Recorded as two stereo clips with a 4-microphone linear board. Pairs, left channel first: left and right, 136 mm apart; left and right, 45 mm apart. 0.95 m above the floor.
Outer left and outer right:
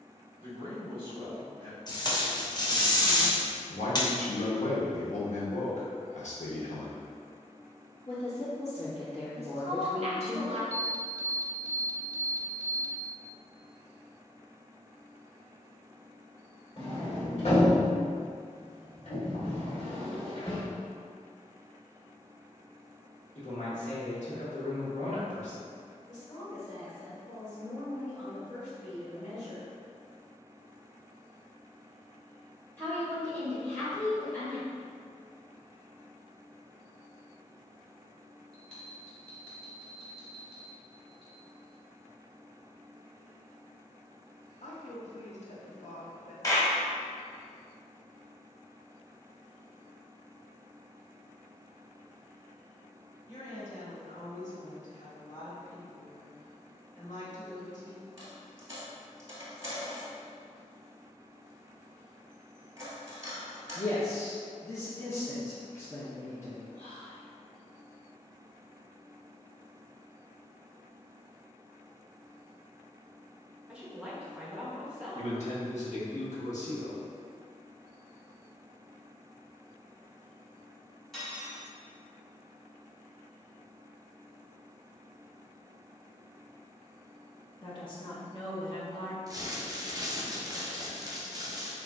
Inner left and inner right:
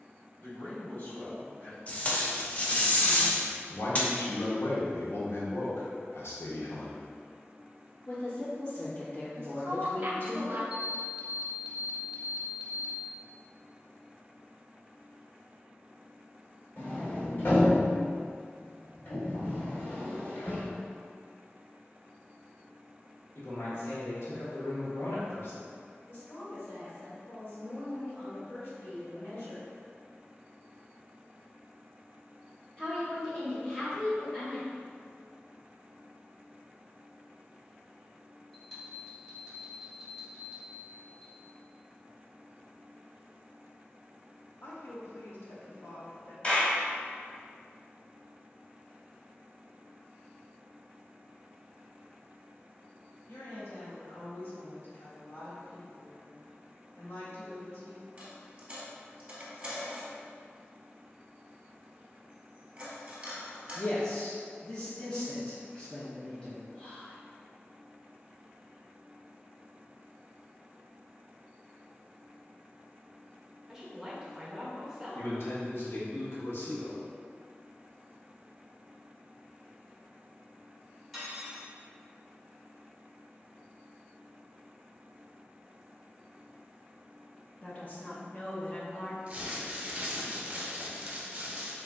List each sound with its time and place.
0.4 s a man speaking: 40° left (ahead or behind), 1.9 m
1.9 s tape being pulled: 35° left (ahead or behind), 0.7 m
3.7 s a man speaking: 65° left (ahead or behind), 0.8 m
8.1 s a woman speaking: 50° left (ahead or behind), 1.2 m
9.4 s a woman speaking: 55° right (ahead or behind), 0.7 m
10.7 s an alarm: 30° right (ahead or behind), 0.8 m
16.8 s a sliding door: 50° left (ahead or behind), 1.6 m
23.4 s a man speaking: 70° left (ahead or behind), 1.3 m
26.1 s a woman speaking: 60° left (ahead or behind), 1.5 m
32.8 s a woman speaking: 15° left (ahead or behind), 1.5 m
38.5 s a bell: 5° left (ahead or behind), 1.9 m
44.6 s a woman speaking: 60° left (ahead or behind), 0.9 m
46.4 s a clap: 25° left (ahead or behind), 0.8 m
53.3 s a woman speaking: 70° left (ahead or behind), 1.5 m
58.2 s a dropped coin: 25° right (ahead or behind), 1.1 m
63.8 s a man speaking: 20° left (ahead or behind), 0.6 m
66.7 s whispering: 15° left (ahead or behind), 2.0 m
73.7 s a woman speaking: 10° right (ahead or behind), 0.9 m
75.2 s a man speaking: 65° left (ahead or behind), 1.0 m
81.1 s cutlery clinking: centre (ahead or behind), 1.4 m
87.6 s a woman speaking: 35° left (ahead or behind), 0.8 m
89.3 s crumpling: 30° right (ahead or behind), 0.6 m